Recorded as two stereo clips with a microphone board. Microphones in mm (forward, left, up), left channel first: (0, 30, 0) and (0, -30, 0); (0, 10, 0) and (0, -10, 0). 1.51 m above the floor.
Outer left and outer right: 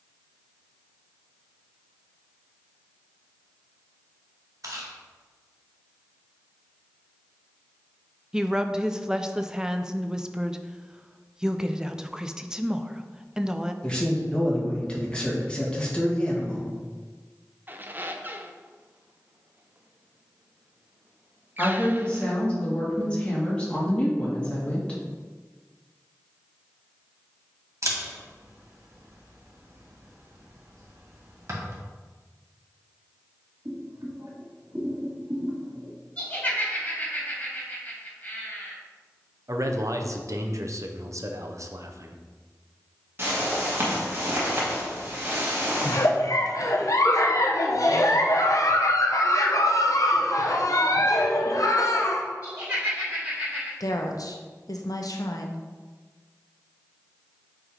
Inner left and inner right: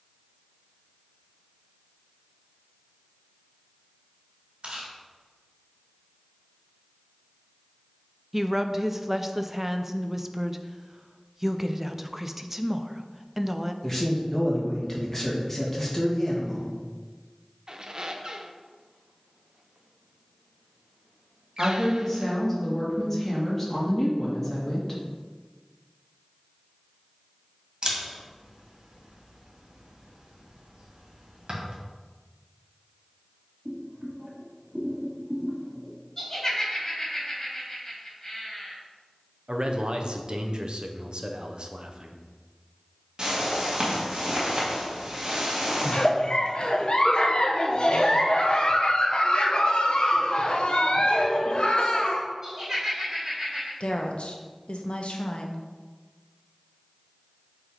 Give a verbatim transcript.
He rubbed his fleshless hands and whispered, "You'll get it out of Christie tomorrow, and I'll—" There seemed no other way to make certain except to stir the animal. I heard the sounds of the workmen's hammers on the new one as I went. A red light is a danger signal, said Alice, laughing. Garrosh is my shrine.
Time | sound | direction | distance
4.6 | chewing | 65° right (ahead or behind) | 1.7 m
8.3 | a woman speaking | 10° right (ahead or behind) | 0.5 m
13.8 | a man speaking | 20° left (ahead or behind) | 1.9 m
17.7 | a squeak | 30° right (ahead or behind) | 0.6 m
21.6 | a woman speaking | 20° left (ahead or behind) | 2 m
27.8 | a camera shutter | 55° right (ahead or behind) | 2 m
33.6 | boiling | 60° right (ahead or behind) | 1.9 m
36.2 | laughter | 30° left (ahead or behind) | 3 m
39.5 | a man speaking | 60° right (ahead or behind) | 0.8 m
43.2 | a whoosh | 40° right (ahead or behind) | 1.8 m
45.9 | a giggle | 65° left (ahead or behind) | 0.8 m
52.4 | laughter | 15° right (ahead or behind) | 2.5 m
53.8 | a woman speaking | 75° left (ahead or behind) | 0.9 m